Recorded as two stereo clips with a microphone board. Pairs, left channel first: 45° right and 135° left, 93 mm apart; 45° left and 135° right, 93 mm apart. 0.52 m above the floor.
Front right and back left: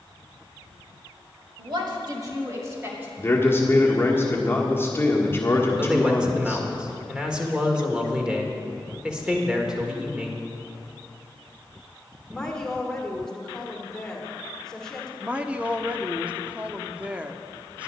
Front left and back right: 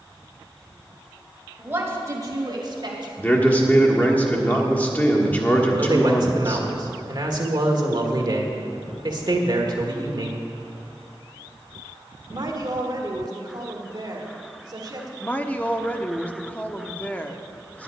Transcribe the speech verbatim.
Their decimated ranks could not withstand the charge of But they two went to the armies. mountains, and as it was a lovely day, they stayed there till the evening. Mighty already was the column there. Sachet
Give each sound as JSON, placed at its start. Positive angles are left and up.
{"t": 1.6, "sound": "a woman speaking", "azimuth_deg": 155, "distance_m": 2.0}
{"t": 3.2, "sound": "a man speaking", "azimuth_deg": -10, "distance_m": 1.5}
{"t": 5.8, "sound": "a man speaking", "azimuth_deg": -145, "distance_m": 1.5}
{"t": 12.3, "sound": "a woman speaking", "azimuth_deg": -125, "distance_m": 1.7}
{"t": 15.2, "sound": "a woman speaking", "azimuth_deg": 80, "distance_m": 0.6}